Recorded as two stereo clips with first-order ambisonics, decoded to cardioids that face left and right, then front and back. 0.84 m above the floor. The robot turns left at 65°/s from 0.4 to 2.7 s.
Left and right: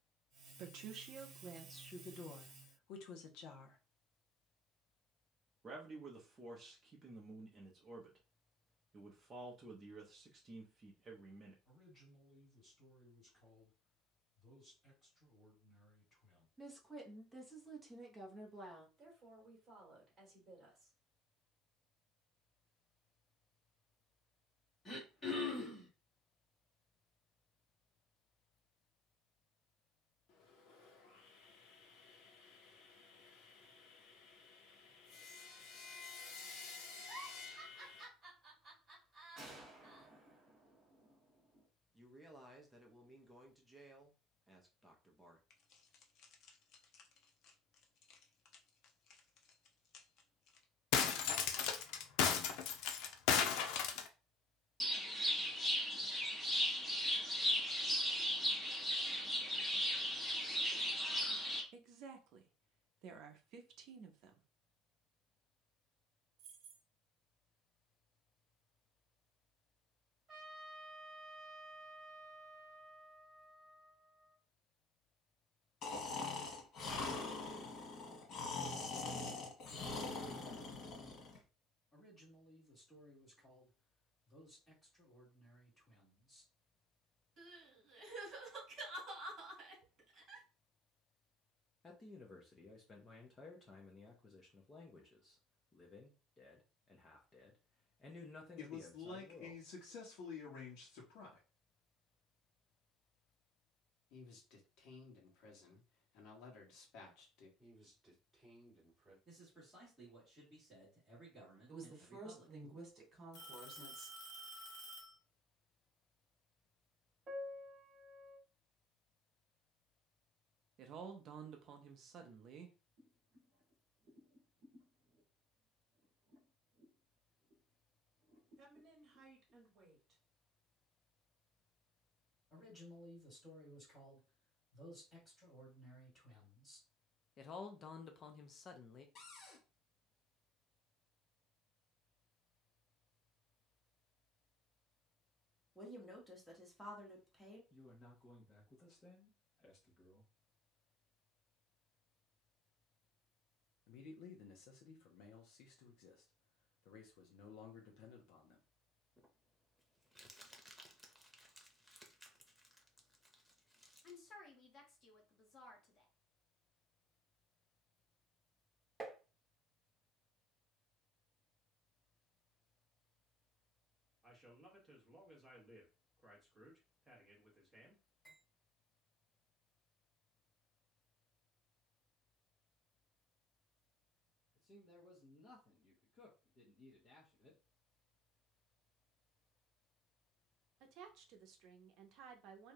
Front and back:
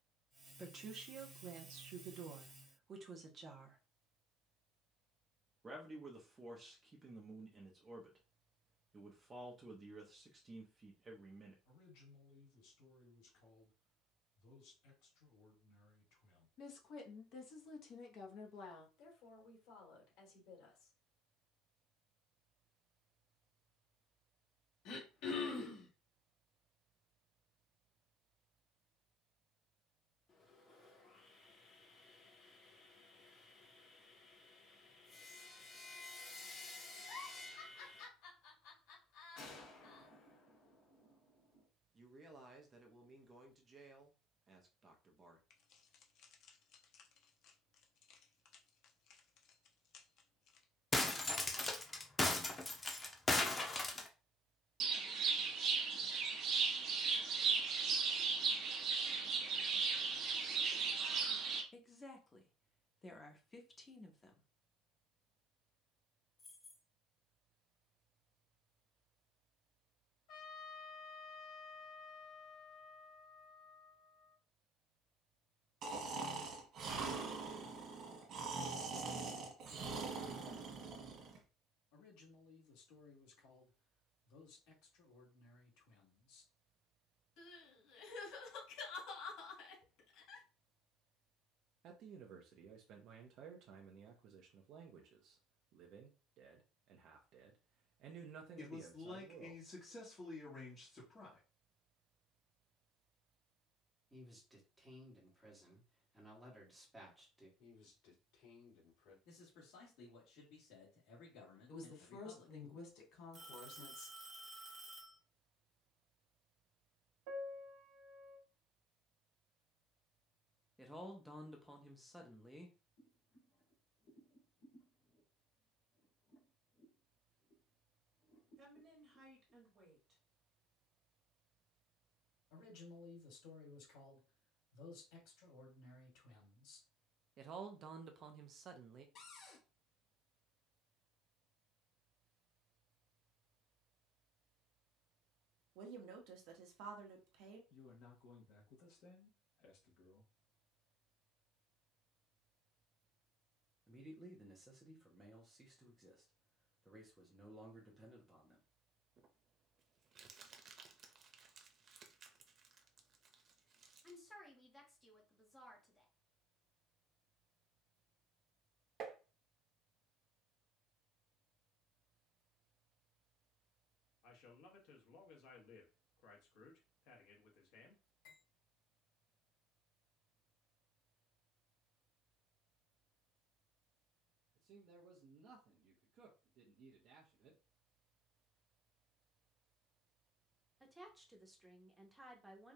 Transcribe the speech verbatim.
Petruchio glanced through the door, which was ajar. Gravity were the force keeping the moon in its orbit. It would fall toward the Earth sixteen feet every minute. Originally, the story was called Those Extraordinary Twins. Miss Quinton, this is Lieutenant Governor Blount. Therefore, we followed, as he bid us. You realize that it will mean going to jail? Asked Doctor Barth. Exactly. There are fifteen of them. Originally, the story was called Those Extraordinary Twins. Oh, God! At the university, I spent my entire time in the acquisition of languages, living, dead, and half-dead, and knew nothing of the outside world. It was like a successfully arranged surprise. He was detained in prison, and a letter dispatched to... He was detained in prison. This is precisely what should be said to every government. It was the first public. linguistic concourse, and it's... It all dawned upon him suddenly. Feminine height and weight. Originally, the story was called Those Extraordinary Twins. It all dawned upon him suddenly. William noticed that his father looked pale. You are not going back with us then? Asked the girl. Immediately, the necessity for males ceased to exist. The race was no longer dependent upon them. I'm sorry we vexed you at the bazaar today. I shall love it as long as I live, cried Scrooge, patting it with his hand. It seemed there was nothing you could cook that didn't need a dash of it. Attached to the string and tied by one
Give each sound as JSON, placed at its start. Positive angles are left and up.
{"t": 0.6, "sound": "a woman speaking", "azimuth_deg": -105, "distance_m": 0.8}
{"t": 5.6, "sound": "a man speaking", "azimuth_deg": -135, "distance_m": 0.7}
{"t": 11.7, "sound": "a man speaking", "azimuth_deg": 10, "distance_m": 3.0}
{"t": 16.6, "sound": "a woman speaking", "azimuth_deg": -5, "distance_m": 0.9}
{"t": 19.0, "sound": "a woman speaking", "azimuth_deg": -25, "distance_m": 2.0}
{"t": 24.9, "sound": "throat clearing", "azimuth_deg": 15, "distance_m": 1.8}
{"t": 30.3, "sound": "sawing", "azimuth_deg": 65, "distance_m": 1.2}
{"t": 37.1, "sound": "a giggle", "azimuth_deg": -10, "distance_m": 1.9}
{"t": 39.4, "sound": "a gunshot", "azimuth_deg": -35, "distance_m": 2.5}
{"t": 41.9, "sound": "a man speaking", "azimuth_deg": -170, "distance_m": 0.7}
{"t": 45.5, "sound": "keys jangling", "azimuth_deg": 45, "distance_m": 0.7}
{"t": 50.9, "sound": "breaking glass", "azimuth_deg": 75, "distance_m": 0.5}
{"t": 54.8, "sound": "a bird", "azimuth_deg": 180, "distance_m": 0.9}
{"t": 61.7, "sound": "a woman speaking", "azimuth_deg": -75, "distance_m": 0.7}
{"t": 66.4, "sound": "keys jangling", "azimuth_deg": -70, "distance_m": 1.0}
{"t": 70.3, "sound": "a trumpet", "azimuth_deg": -30, "distance_m": 1.9}
{"t": 75.8, "sound": "snoring", "azimuth_deg": 135, "distance_m": 1.1}
{"t": 81.9, "sound": "a man speaking", "azimuth_deg": 5, "distance_m": 1.9}
{"t": 87.4, "sound": "crying", "azimuth_deg": -30, "distance_m": 3.0}
{"t": 91.8, "sound": "a man speaking", "azimuth_deg": 155, "distance_m": 0.6}
{"t": 98.6, "sound": "a man speaking", "azimuth_deg": 70, "distance_m": 1.2}
{"t": 104.1, "sound": "a man speaking", "azimuth_deg": 95, "distance_m": 1.4}
{"t": 107.6, "sound": "a man speaking", "azimuth_deg": -5, "distance_m": 2.5}
{"t": 109.2, "sound": "a man speaking", "azimuth_deg": -5, "distance_m": 1.8}
{"t": 111.7, "sound": "a woman speaking", "azimuth_deg": -30, "distance_m": 2.5}
{"t": 113.3, "sound": "a phone ringing", "azimuth_deg": 125, "distance_m": 1.7}
{"t": 117.3, "sound": "a piano", "azimuth_deg": -160, "distance_m": 0.8}
{"t": 120.8, "sound": "a man speaking", "azimuth_deg": -90, "distance_m": 0.5}
{"t": 123.0, "sound": "boiling", "azimuth_deg": -45, "distance_m": 1.6}
{"t": 128.6, "sound": "a woman speaking", "azimuth_deg": -130, "distance_m": 1.1}
{"t": 132.5, "sound": "a man speaking", "azimuth_deg": 5, "distance_m": 3.0}
{"t": 137.4, "sound": "a man speaking", "azimuth_deg": 140, "distance_m": 0.6}
{"t": 139.2, "sound": "a cupboard door", "azimuth_deg": 45, "distance_m": 1.1}
{"t": 145.8, "sound": "a woman speaking", "azimuth_deg": 180, "distance_m": 1.1}
{"t": 147.7, "sound": "a man speaking", "azimuth_deg": 20, "distance_m": 1.1}
{"t": 153.9, "sound": "a man speaking", "azimuth_deg": 100, "distance_m": 0.8}
{"t": 159.2, "sound": "crumpling", "azimuth_deg": 180, "distance_m": 0.6}
{"t": 164.0, "sound": "a woman speaking", "azimuth_deg": 75, "distance_m": 1.0}
{"t": 169.0, "sound": "tapping", "azimuth_deg": -160, "distance_m": 0.6}
{"t": 174.2, "sound": "a man speaking", "azimuth_deg": -10, "distance_m": 1.2}
{"t": 178.2, "sound": "cutlery clinking", "azimuth_deg": 10, "distance_m": 2.0}
{"t": 184.6, "sound": "a man speaking", "azimuth_deg": 140, "distance_m": 0.9}
{"t": 190.8, "sound": "a woman speaking", "azimuth_deg": -100, "distance_m": 0.8}